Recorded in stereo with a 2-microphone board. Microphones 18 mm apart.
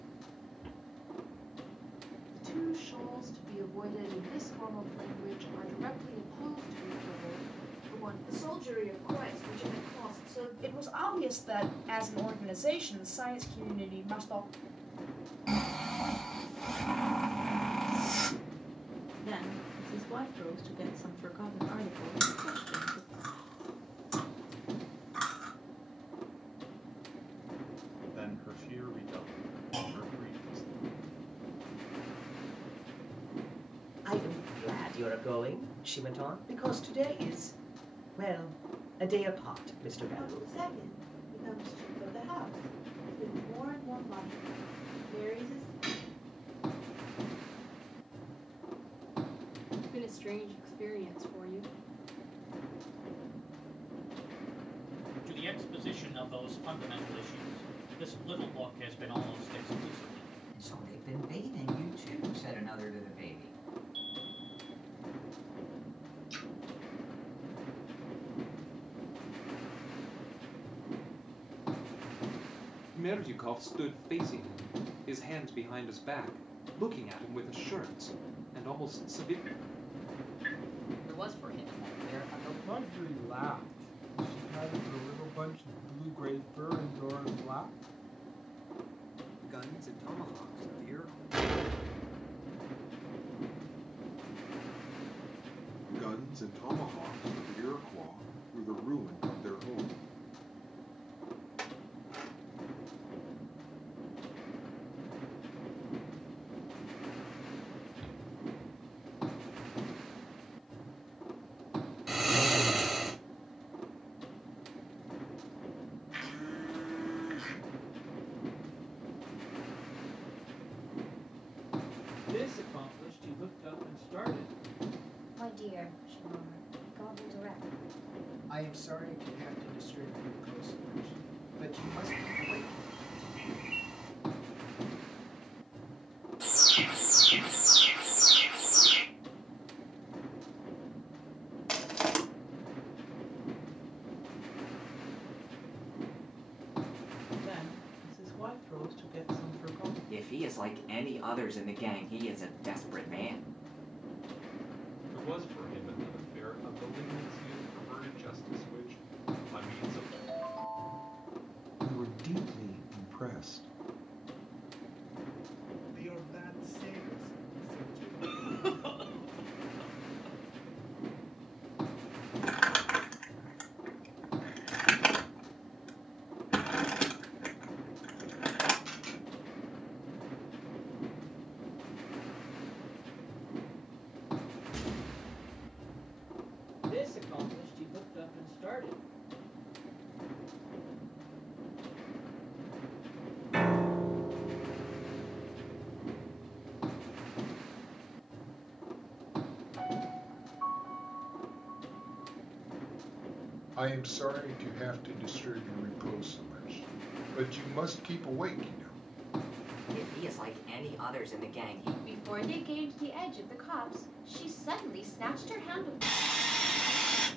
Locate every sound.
0.6 s footsteps: 70° left (ahead or behind), 1.5 m; by 2.1 s 20° left (ahead or behind), 0.8 m
2.3 s a woman speaking: 15° right (ahead or behind), 3.5 m
8.3 s a woman speaking: 5° right (ahead or behind), 1.7 m
10.6 s a woman speaking: 35° right (ahead or behind), 0.8 m
13.4 s a thud: 5° right (ahead or behind), 1.9 m
15.5 s snoring: 25° left (ahead or behind), 0.6 m
19.2 s a woman speaking: 50° left (ahead or behind), 1.1 m
22.2 s chewing: 20° left (ahead or behind), 1.7 m
28.1 s a man speaking: 25° right (ahead or behind), 1.3 m
29.7 s a clunk: 10° right (ahead or behind), 1.9 m
34.0 s a man speaking: 30° right (ahead or behind), 1.9 m
40.1 s a woman speaking: 10° right (ahead or behind), 3.5 m
45.8 s cutlery clinking: 10° right (ahead or behind), 3 m
49.9 s a woman speaking: 10° left (ahead or behind), 0.9 m
55.3 s a man speaking: 10° right (ahead or behind), 2.5 m
60.5 s a man speaking: 5° left (ahead or behind), 3.5 m
63.9 s a chime: 15° right (ahead or behind), 3.5 m
66.3 s a splash: 15° right (ahead or behind), 2 m
73.0 s a man speaking: centre (ahead or behind), 0.7 m
79.5 s ticking: 10° left (ahead or behind), 2.5 m
81.1 s a man speaking: 5° right (ahead or behind), 1.1 m
82.6 s a man speaking: centre (ahead or behind), 1.1 m
89.4 s a man speaking: 15° left (ahead or behind), 0.7 m
91.3 s an explosion: 20° right (ahead or behind), 0.5 m
95.9 s a man speaking: 25° left (ahead or behind), 0.7 m
101.6 s a clink: 40° left (ahead or behind), 1.2 m
108.0 s footsteps: 40° right (ahead or behind), 1.0 m; by 111.1 s 5° right (ahead or behind), 3 m
112.1 s snoring: 5° left (ahead or behind), 0.9 m
116.1 s a blender: 15° right (ahead or behind), 1.2 m
122.3 s a man speaking: 5° right (ahead or behind), 4 m
125.3 s a woman speaking: 15° left (ahead or behind), 2.0 m
128.5 s a man speaking: 15° right (ahead or behind), 3 m
131.8 s a bird: 25° right (ahead or behind), 0.8 m
136.4 s an alarm: 5° left (ahead or behind), 1.5 m
141.7 s crushing: 40° left (ahead or behind), 0.8 m
147.4 s a woman speaking: 10° right (ahead or behind), 2.5 m
150.1 s a man speaking: 25° left (ahead or behind), 0.7 m
155.1 s a man speaking: 20° left (ahead or behind), 2.5 m
160.1 s a ringtone: 25° right (ahead or behind), 2.5 m
161.8 s a woman speaking: 30° right (ahead or behind), 1.1 m
165.9 s a man speaking: centre (ahead or behind), 3 m
168.2 s a cough: 40° left (ahead or behind), 1.1 m
172.4 s crumpling: 70° left (ahead or behind), 0.8 m
178.8 s a camera shutter: 20° right (ahead or behind), 2.5 m
184.7 s an explosion: 5° left (ahead or behind), 0.5 m
186.8 s a man speaking: 20° right (ahead or behind), 4 m
193.5 s a piano: 15° right (ahead or behind), 1.6 m
199.8 s a piano: 5° right (ahead or behind), 3 m
203.8 s a man speaking: 30° right (ahead or behind), 0.8 m
209.9 s a man speaking: 10° right (ahead or behind), 3.5 m
212.1 s a woman speaking: 40° left (ahead or behind), 1.3 m
216.0 s sawing: 70° left (ahead or behind), 1.3 m